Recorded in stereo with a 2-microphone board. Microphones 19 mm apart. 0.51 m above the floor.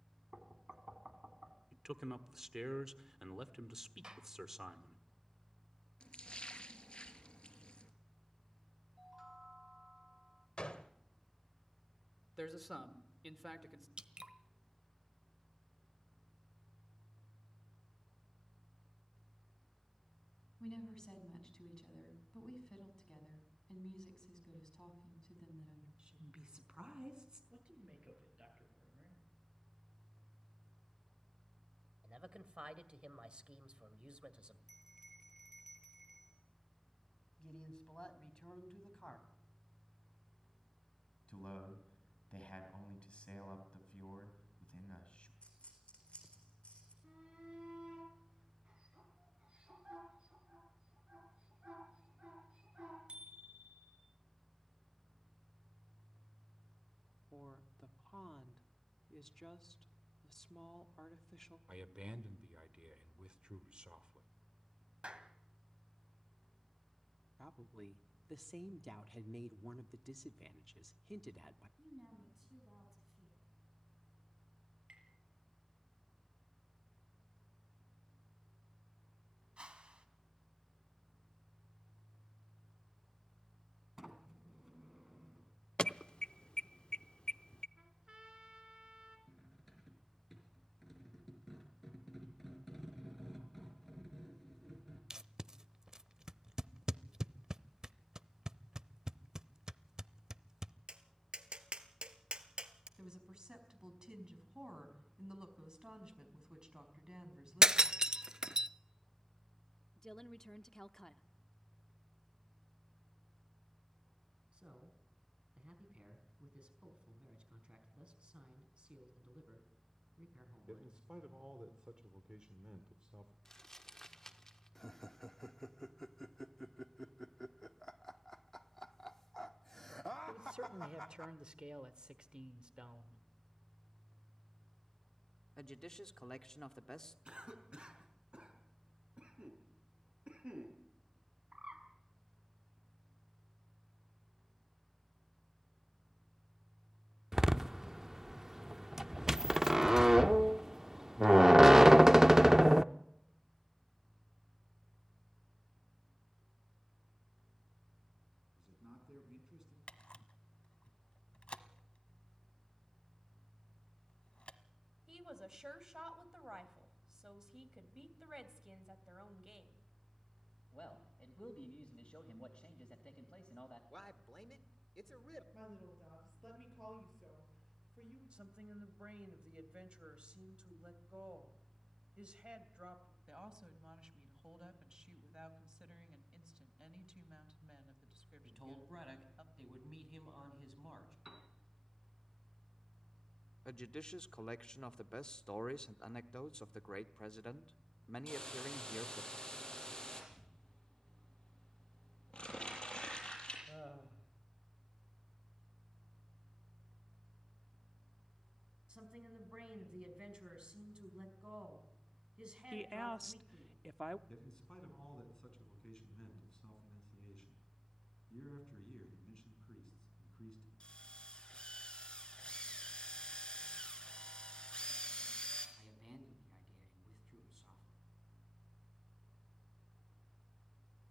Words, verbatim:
He took him up the stairs and left him to speak with Sir Simon. There's a sum. In fact, it could... We never said much to each other, but we fiddled together, and music's as good as talking to them that understand. Shouldn't be surprised. What do you make of it, Doctor Mortimer? I never confided to him my schemes for amusement as a... Gideon Spilett returned to the cart. To load, they had only to sail up the fjord within a sh- For the pond is just a small artificial... I abandoned the idea and withdrew softly. Probably the same doubt had made one of the disadvantages hinted at by... You know me too well to fear. There was a perceptible tinge of horror in the look of astonishment with which Doctor Danvers listened. Dillon returned to Calcutta. So, the happy pair, with this hopeful marriage contract thus signed, sealed, and delivered, repair homeward. Yet in spite of all that such a vocation meant of self... It would certainly have turned the scale at sixteen stone. A judicious collection of the best... He was a sure shot with the rifle, so's he could beat the Redskins at their own game. Well, it will be amusing to show him what changes have taken place in all that... Why, blame it? It's a rip. My little doves, let me call you so. For you, something in the brain of the adventurer seemed to let go. His head dropped. They also admonished me to hold up and shoot without considering an instant any two mounted men of the description. He told Braddock they would meet him on his march. A judicious collection of the best stories and anecdotes of the great president, many appearing here for... Uh. Something in the brain of the adventurer seemed to let go. His head he asked weakly. If I... Yet in spite of all that such a vocation meant of self-renunciation, year after year the mission priests increased...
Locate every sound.
0.3 s knocking: 45° right (ahead or behind), 3.5 m
1.7 s a man speaking: 25° right (ahead or behind), 1.5 m
4.0 s a gunshot: 45° right (ahead or behind), 1.8 m
6.0 s a splash: 65° left (ahead or behind), 1.7 m
9.0 s a chime: 10° right (ahead or behind), 1.3 m
10.6 s a gunshot: 65° left (ahead or behind), 1.3 m
12.4 s a man speaking: 5° right (ahead or behind), 1.9 m
14.0 s dripping: 55° right (ahead or behind), 1.3 m
20.6 s a woman speaking: 30° left (ahead or behind), 5 m
26.0 s a woman speaking: 45° right (ahead or behind), 4.5 m
27.5 s a man speaking: 75° right (ahead or behind), 9 m
32.0 s a man speaking: 65° right (ahead or behind), 2.0 m
34.7 s a bell: 5° right (ahead or behind), 4.5 m
37.4 s a man speaking: 45° left (ahead or behind), 3.5 m
41.3 s a man speaking: 70° left (ahead or behind), 3 m
45.4 s a dropped coin: 85° left, 4 m
47.0 s a shout: 65° right (ahead or behind), 6.5 m
53.1 s a bicycle bell: 65° right (ahead or behind), 5.5 m
57.3 s a woman speaking: 20° left (ahead or behind), 1.1 m
61.7 s a man speaking: 55° right (ahead or behind), 1.7 m
65.0 s a clap: 80° right, 2 m
67.4 s a woman speaking: 5° left (ahead or behind), 0.8 m
71.8 s a woman speaking: 10° right (ahead or behind), 4 m
74.9 s tapping: 80° right, 5 m
79.6 s a whoosh: 70° right (ahead or behind), 2 m
84.0 s a sliding door: 15° right (ahead or behind), 3 m
85.8 s an alarm: 55° left (ahead or behind), 0.5 m
87.8 s a trumpet: 40° right (ahead or behind), 2.5 m
89.3 s cutlery clinking: 10° left (ahead or behind), 5 m
95.1 s tape being pulled: 35° right (ahead or behind), 0.5 m
100.9 s tapping: 60° right (ahead or behind), 1.5 m
103.0 s a woman speaking: 40° right (ahead or behind), 4.5 m
107.6 s breaking glass: 40° right (ahead or behind), 0.5 m
110.0 s a woman speaking: 30° left (ahead or behind), 0.7 m
114.5 s a man speaking: 75° right (ahead or behind), 4.5 m
120.7 s a man speaking: 45° right (ahead or behind), 1.6 m
123.5 s crumpling: 25° left (ahead or behind), 1.5 m
124.8 s laughter: 20° left (ahead or behind), 0.8 m
130.3 s a man speaking: 55° right (ahead or behind), 1.4 m
135.6 s a man speaking: 30° left (ahead or behind), 1.2 m
137.2 s a cough: 80° right, 4.5 m
141.5 s a bird: 75° right (ahead or behind), 6 m
147.3 s a door slam: 20° right (ahead or behind), 0.6 m
158.6 s a man speaking: 25° right (ahead or behind), 4.5 m
159.9 s a camera shutter: 75° left (ahead or behind), 1.1 m
165.1 s a woman speaking: 25° right (ahead or behind), 3 m
170.7 s a man speaking: 70° left (ahead or behind), 3 m
173.9 s a man speaking: 20° left (ahead or behind), 1.7 m
175.5 s a woman speaking: 5° left (ahead or behind), 9.5 m
178.3 s a woman speaking: 65° right (ahead or behind), 3 m
183.3 s a woman speaking: 45° right (ahead or behind), 2.5 m
188.4 s a man speaking: 15° right (ahead or behind), 4.5 m
191.2 s a piano: 15° right (ahead or behind), 4 m
193.7 s a man speaking: 45° left (ahead or behind), 0.9 m
198.3 s a hiss: 40° left (ahead or behind), 7 m
200.3 s crumpling: 60° left (ahead or behind), 8.5 m
203.7 s laughter: 5° right (ahead or behind), 2 m
208.9 s a woman speaking: 55° right (ahead or behind), 5 m
212.7 s a woman speaking: centre (ahead or behind), 0.7 m
214.3 s a man speaking: 35° left (ahead or behind), 6 m
220.8 s a drill: 60° left (ahead or behind), 4 m
225.8 s a man speaking: 20° right (ahead or behind), 5.5 m